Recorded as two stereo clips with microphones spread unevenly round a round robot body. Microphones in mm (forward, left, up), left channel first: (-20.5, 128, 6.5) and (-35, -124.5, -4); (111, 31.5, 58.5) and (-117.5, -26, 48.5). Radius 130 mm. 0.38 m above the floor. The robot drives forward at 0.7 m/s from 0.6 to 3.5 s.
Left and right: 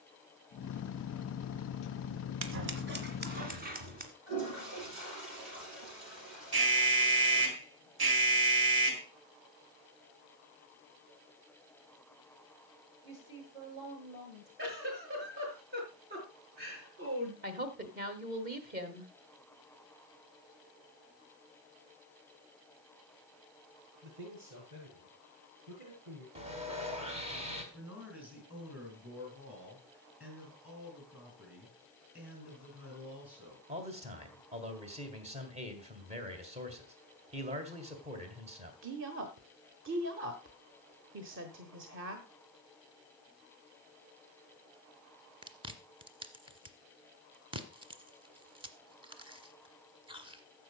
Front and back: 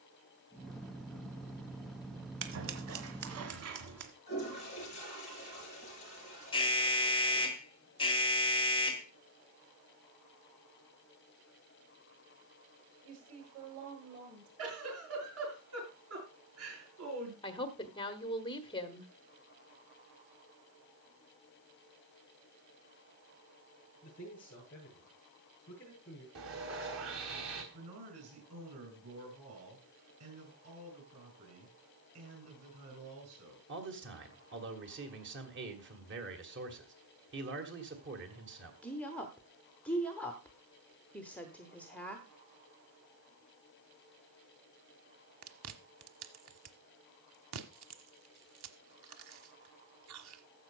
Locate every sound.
2.4 s scissors: 130° right, 1.3 m; by 4.1 s 150° right, 1.9 m
4.3 s a toilet flushing: 50° right, 7 m
6.5 s an alarm: 55° right, 1.8 m
13.1 s a woman speaking: 170° right, 8 m
14.6 s a giggle: 145° right, 5 m
17.4 s a woman speaking: 50° right, 1.4 m
24.0 s a man speaking: 50° right, 6.5 m
26.4 s sawing: 155° right, 3 m
27.7 s a man speaking: 175° right, 5.5 m
33.7 s a man speaking: 150° right, 2 m
38.8 s a woman speaking: 70° right, 1.1 m
45.4 s chewing: 165° right, 1.2 m